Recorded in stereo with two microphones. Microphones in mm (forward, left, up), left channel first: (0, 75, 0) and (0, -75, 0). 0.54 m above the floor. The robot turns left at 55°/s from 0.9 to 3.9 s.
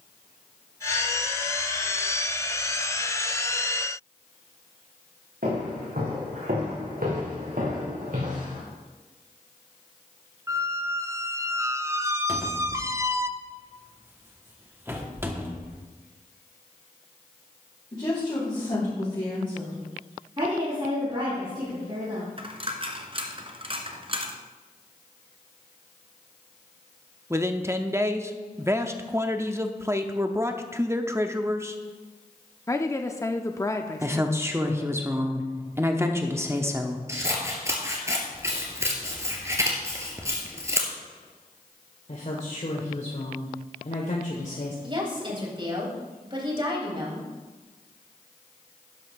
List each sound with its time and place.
5.4 s footsteps: 75° right (ahead or behind), 5.5 m; by 8.6 s 55° right (ahead or behind), 4 m
10.5 s a squeak: 20° right (ahead or behind), 0.5 m
12.3 s a cupboard door: 15° right (ahead or behind), 1.3 m
17.9 s a woman speaking: 35° left (ahead or behind), 4.5 m
20.4 s a woman speaking: 35° right (ahead or behind), 4 m
22.4 s a dropped coin: 40° right (ahead or behind), 1.3 m
27.3 s a man speaking: 20° right (ahead or behind), 0.7 m
32.7 s a woman speaking: 20° left (ahead or behind), 0.7 m
34.0 s a woman speaking: 15° right (ahead or behind), 1.0 m
37.1 s scissors: 20° right (ahead or behind), 2.0 m
42.1 s a woman speaking: 55° left (ahead or behind), 1.9 m
44.8 s a woman speaking: 35° right (ahead or behind), 3.5 m